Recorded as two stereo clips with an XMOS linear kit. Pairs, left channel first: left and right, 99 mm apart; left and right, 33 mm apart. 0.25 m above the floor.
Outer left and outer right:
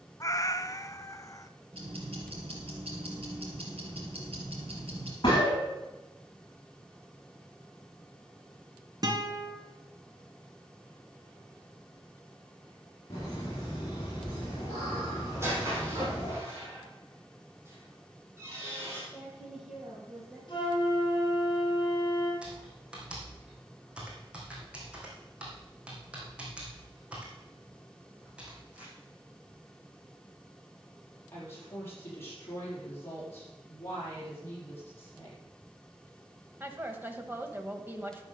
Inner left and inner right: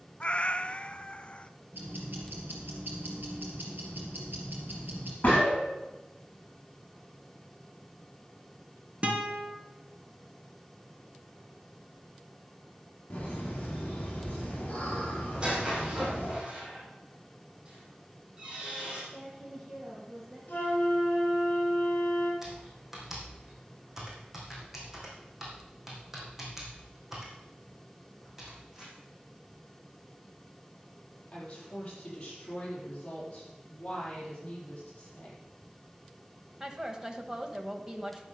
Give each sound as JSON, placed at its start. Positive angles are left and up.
{"t": 0.2, "sound": "a cat meowing", "side_deg": 35, "distance_m": 0.5}
{"t": 1.7, "sound": "ticking", "side_deg": -70, "distance_m": 3.5}
{"t": 5.2, "sound": "a gunshot", "side_deg": 45, "distance_m": 7.0}
{"t": 9.0, "sound": "a guitar", "side_deg": -40, "distance_m": 1.7}
{"t": 13.1, "sound": "laughter", "side_deg": 30, "distance_m": 4.5}
{"t": 15.3, "sound": "a squeak", "side_deg": -25, "distance_m": 5.0}
{"t": 19.1, "sound": "a woman speaking", "side_deg": 0, "distance_m": 5.0}
{"t": 20.5, "sound": "a flute", "side_deg": 50, "distance_m": 7.0}
{"t": 22.4, "sound": "typing on a keyboard", "side_deg": -10, "distance_m": 3.5}
{"t": 28.7, "sound": "crumpling", "side_deg": -15, "distance_m": 6.0}
{"t": 31.3, "sound": "a woman speaking", "side_deg": 25, "distance_m": 7.0}
{"t": 36.6, "sound": "a woman speaking", "side_deg": -20, "distance_m": 1.3}